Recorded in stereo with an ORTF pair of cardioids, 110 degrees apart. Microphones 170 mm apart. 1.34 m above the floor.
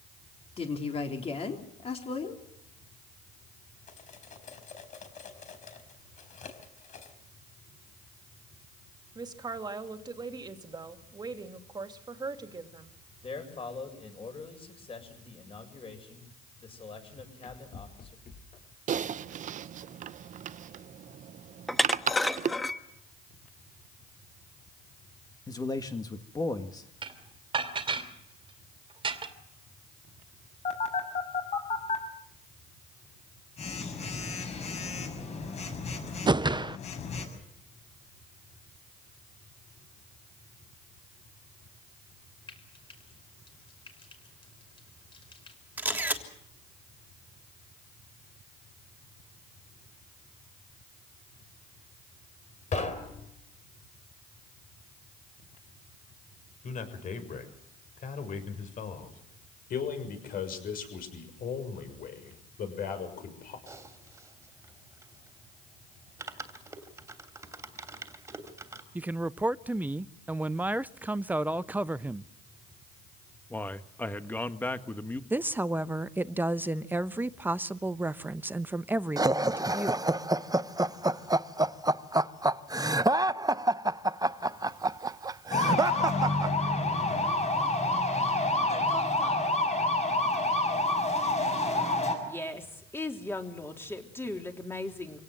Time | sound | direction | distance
0.6 | a woman speaking | 35° left | 3.5 m
3.9 | cutlery clinking | 50° left | 4.5 m
9.2 | a woman speaking | 25° right | 3 m
13.2 | a man speaking | 35° left | 7.5 m
17.2 | running footsteps | 50° left | 7 m
18.9 | typing on a keyboard | 50° right | 0.7 m
21.7 | dishes clattering | straight ahead | 1.4 m
25.5 | a man speaking | 20° left | 2.0 m
27.0 | dishes clattering | 30° right | 2.5 m
30.6 | a phone buzzing | 40° left | 7 m
36.3 | a whoosh | 25° right | 0.7 m
42.5 | frying | 30° left | 5 m
45.8 | a camera shutter | 10° right | 3 m
52.7 | knocking | 45° left | 3.5 m
56.6 | a man speaking | 50° left | 5.5 m
59.7 | a man speaking | 60° left | 6.5 m
63.7 | typing on a keyboard | 15° right | 3 m
69.0 | a man speaking | 10° right | 0.7 m
73.5 | a man speaking | 10° left | 1.5 m
75.3 | a woman speaking | 10° right | 0.9 m
79.2 | laughter | 20° right | 0.8 m
85.5 | a siren | 40° left | 7 m
92.2 | a woman speaking | 15° left | 3.5 m